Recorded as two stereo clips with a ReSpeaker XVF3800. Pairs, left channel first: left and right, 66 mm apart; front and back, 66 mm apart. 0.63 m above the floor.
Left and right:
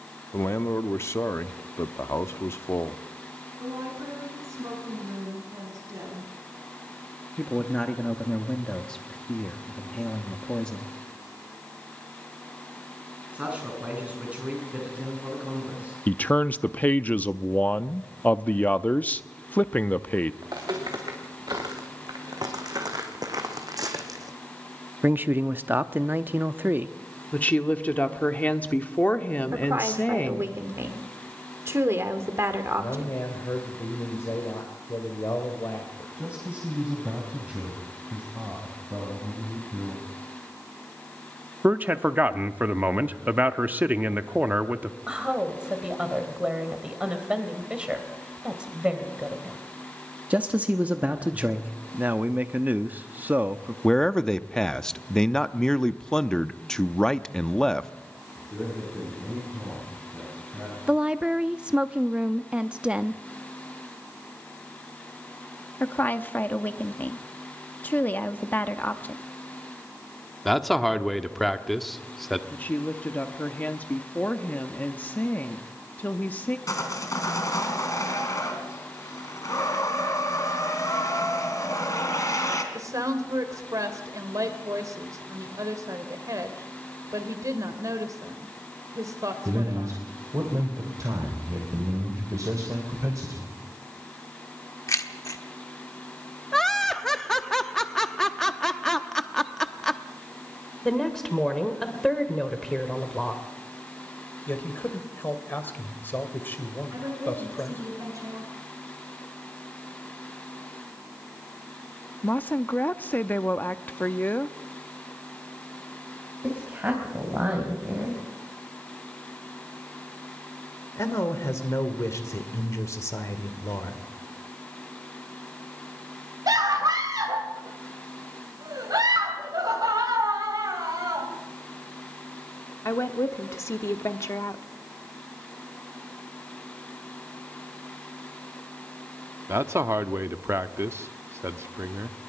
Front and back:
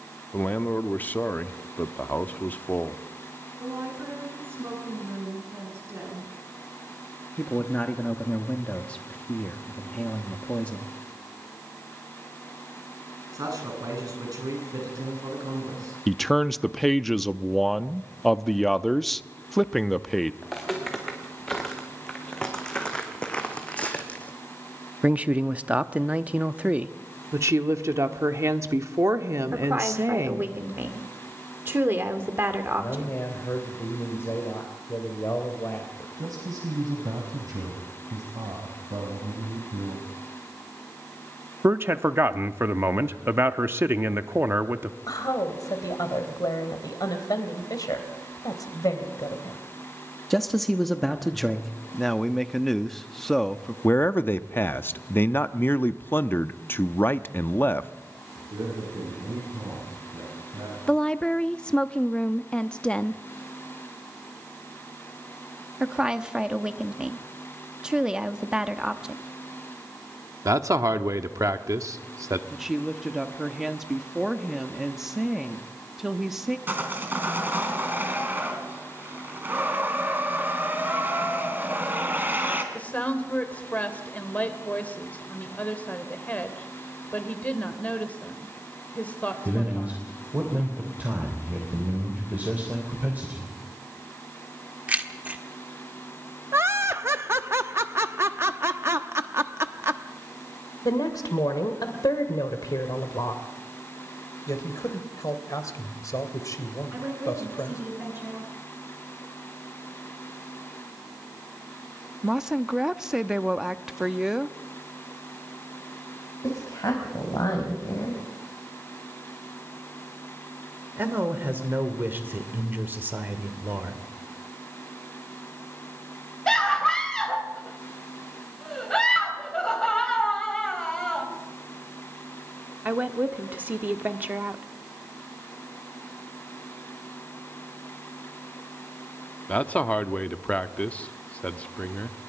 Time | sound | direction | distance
0.3 | a man speaking | 55° left | 0.8 m
3.6 | a woman speaking | 125° right | 7.5 m
7.4 | a man speaking | 30° left | 1.2 m
13.3 | a man speaking | 160° right | 8 m
16.1 | a man speaking | 80° left | 0.5 m
20.4 | footsteps | 85° right | 4 m
25.0 | a man speaking | 120° right | 0.6 m
27.3 | a woman speaking | 150° left | 1.3 m
29.5 | a woman speaking | 130° right | 2 m
32.7 | a man speaking | 50° left | 2.5 m
36.2 | a man speaking | 160° right | 3.5 m
41.6 | a man speaking | 140° right | 0.8 m
45.1 | a woman speaking | 15° right | 3 m
50.3 | a man speaking | 80° right | 1.1 m
51.9 | a man speaking | 75° right | 0.8 m
53.8 | a man speaking | 15° left | 0.6 m
58.4 | a man speaking | 165° right | 9.5 m
60.9 | a woman speaking | 45° right | 0.6 m
65.8 | a woman speaking | 115° left | 1.0 m
70.5 | a man speaking | straight behind | 1.1 m
72.5 | a woman speaking | 105° left | 1.1 m
76.7 | sawing | 120° left | 3 m
82.7 | a woman speaking | 65° right | 2.5 m
89.5 | a man speaking | 115° right | 3 m
94.9 | keys jangling | 120° left | 1.3 m
96.5 | laughter | 170° left | 0.8 m
100.8 | a woman speaking | 5° left | 1.9 m
104.5 | a man speaking | 30° left | 2.5 m
106.9 | a woman speaking | 120° right | 7 m
112.2 | a woman speaking | 110° left | 0.6 m
116.4 | a woman speaking | 25° right | 4 m
121.0 | a man speaking | 125° left | 2.5 m
126.5 | a scream | 75° right | 3.5 m
132.8 | a woman speaking | 125° left | 1.1 m
139.5 | a man speaking | 60° right | 0.8 m